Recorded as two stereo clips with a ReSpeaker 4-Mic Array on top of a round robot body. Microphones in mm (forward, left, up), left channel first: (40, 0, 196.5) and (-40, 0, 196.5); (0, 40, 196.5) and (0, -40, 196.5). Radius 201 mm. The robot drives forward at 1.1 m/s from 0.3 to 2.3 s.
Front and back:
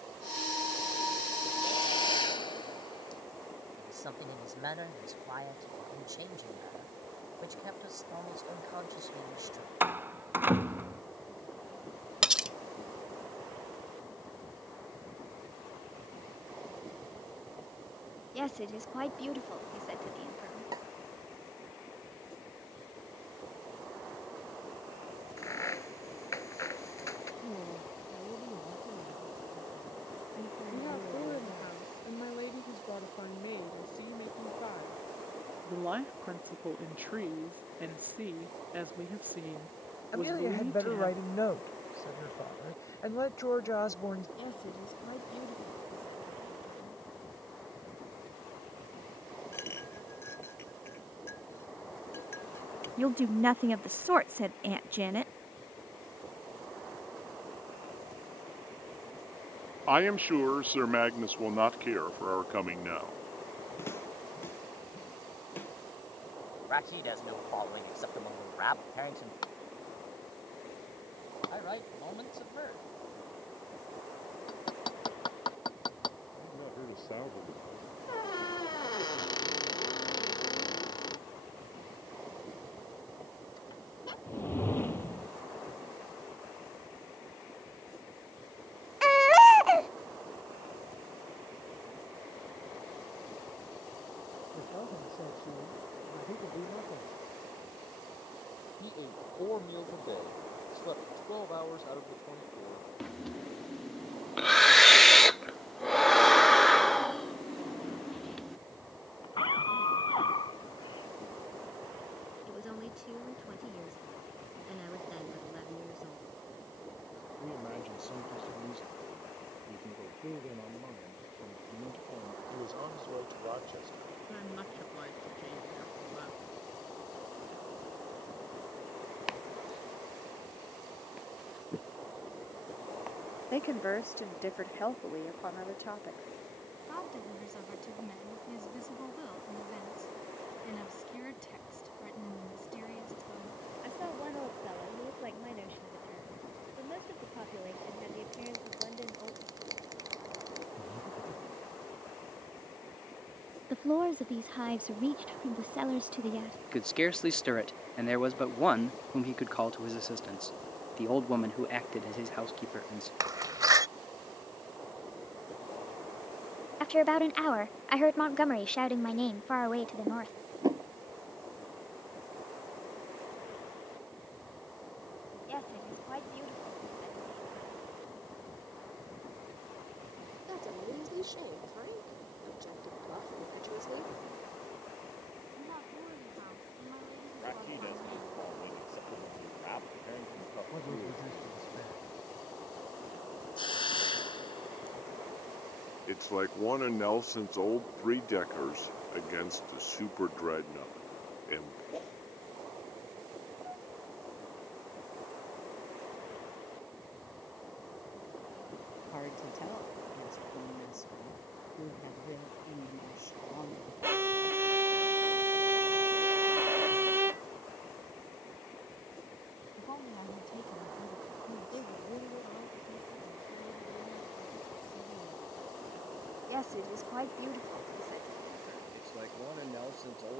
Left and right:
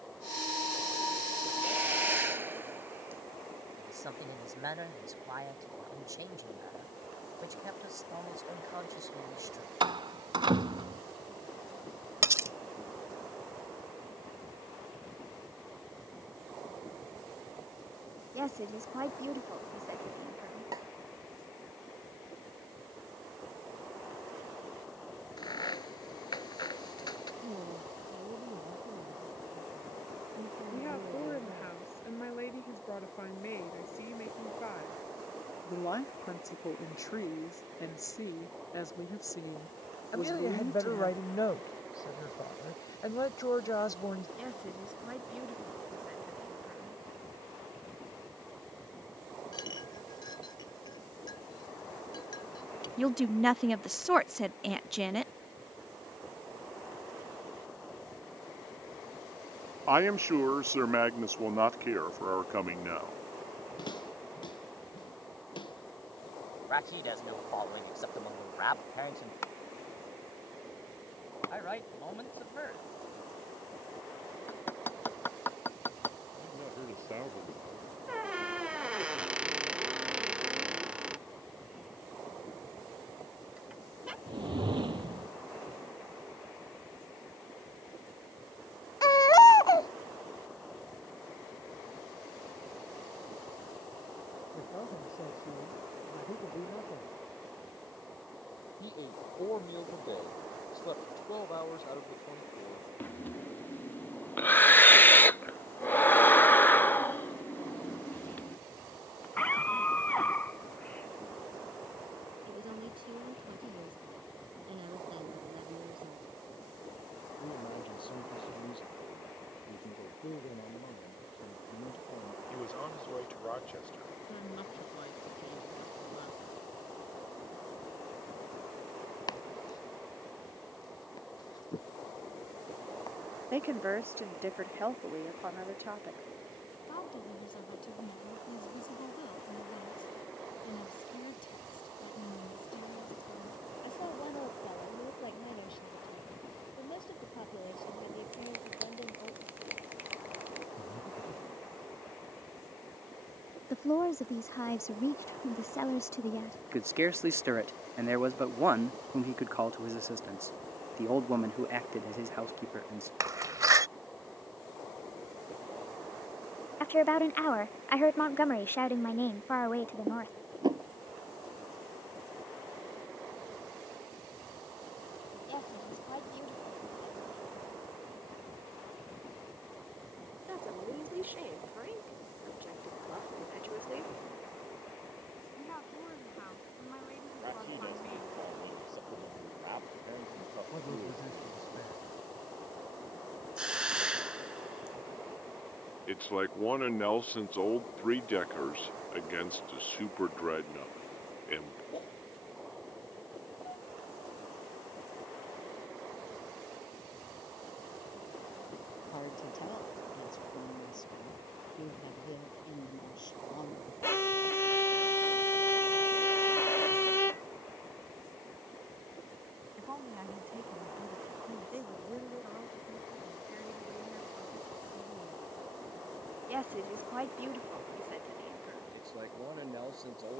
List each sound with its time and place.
1.6 s a hiss: 20° right; by 3.2 s 25° right
3.8 s a man speaking: 135° right
9.8 s a door slam: 115° right
12.2 s cutlery clinking: 105° right
18.3 s a woman speaking: 85° right
20.7 s a pop: 135° right
25.4 s a crack: 55° left
27.4 s a woman speaking: 70° right
30.7 s a woman speaking: 30° left
35.6 s a woman speaking: 120° left
40.1 s a woman speaking: 50° left
44.4 s a woman speaking: 10° right
49.5 s a clink: 60° left
53.0 s a woman speaking: 170° right
59.9 s a man speaking: 120° right
63.8 s footsteps: 60° left; by 66.4 s 70° left
66.7 s a man speaking: 50° left
69.4 s a clap: 35° left
71.5 s a man speaking: 25° left
74.5 s hammering: 25° left
76.3 s a man speaking: 35° right
78.1 s a squeak: 15° right
84.3 s a whoosh: 65° right
89.0 s a baby crying: 95° left
94.5 s a man speaking: 40° left
98.8 s a man speaking: 45° left
103.0 s breathing: 85° left
109.2 s a scream: 20° left
112.5 s a woman speaking: 95° right
117.3 s a man speaking: 100° left
122.5 s a man speaking: 165° left
124.3 s a woman speaking: 80° left
129.3 s chopping: 100° left
133.5 s a woman speaking: 45° right
136.9 s a woman speaking: 85° left
143.8 s a woman speaking: 110° left
148.3 s a finger snap: 155° right
150.8 s breathing: 95° left
153.7 s a woman speaking: 120° left
156.7 s a man speaking: 70° right
163.2 s a door slam: 135° right
166.8 s a woman speaking: 70° left
170.1 s dishes clattering: 130° right
175.5 s a woman speaking: 70° left
180.5 s a woman speaking: 155° right
185.6 s a woman speaking: 165° left
187.4 s a man speaking: 50° right
190.7 s a man speaking: 45° left
193.6 s a hiss: 10° right
196.1 s a man speaking: 30° left
201.9 s a whoosh: 85° left
203.6 s a flute: 125° left
209.1 s a woman speaking: 60° left
214.0 s a violin: 135° left
219.8 s a woman speaking: 25° right
221.7 s a woman speaking: 20° right
226.5 s a woman speaking: 145° right
228.9 s a man speaking: 130° right